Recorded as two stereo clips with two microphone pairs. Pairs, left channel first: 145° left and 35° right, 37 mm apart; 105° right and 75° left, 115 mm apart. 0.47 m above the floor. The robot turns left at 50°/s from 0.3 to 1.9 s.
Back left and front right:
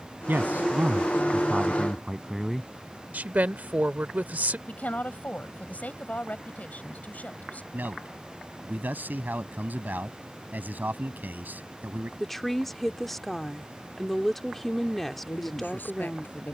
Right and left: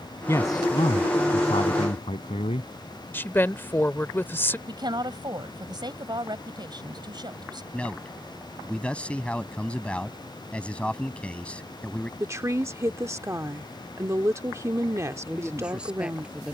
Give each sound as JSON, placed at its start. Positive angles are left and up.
{"t": 0.3, "sound": "a man speaking", "azimuth_deg": -40}
{"t": 3.1, "sound": "a woman speaking", "azimuth_deg": -40}
{"t": 4.7, "sound": "a woman speaking", "azimuth_deg": 115}
{"t": 7.7, "sound": "a man speaking", "azimuth_deg": -25}
{"t": 12.2, "sound": "a woman speaking", "azimuth_deg": 70}
{"t": 15.3, "sound": "a woman speaking", "azimuth_deg": 155}